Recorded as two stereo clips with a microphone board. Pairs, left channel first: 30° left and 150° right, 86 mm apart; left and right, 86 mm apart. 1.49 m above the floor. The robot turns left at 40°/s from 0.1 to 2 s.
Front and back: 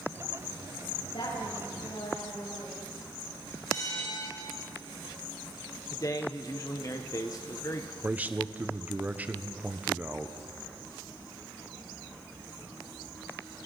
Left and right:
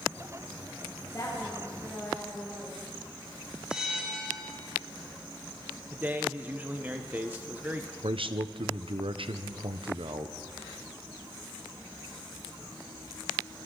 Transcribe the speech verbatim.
Today, his usually merry face was very... Price looked in the direction pointed out.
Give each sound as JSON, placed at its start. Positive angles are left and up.
{"t": 1.0, "sound": "a woman speaking", "azimuth_deg": 40, "distance_m": 8.5}
{"t": 3.7, "sound": "a bell", "azimuth_deg": -10, "distance_m": 5.5}
{"t": 5.9, "sound": "a man speaking", "azimuth_deg": -20, "distance_m": 1.0}
{"t": 8.0, "sound": "a man speaking", "azimuth_deg": -80, "distance_m": 0.9}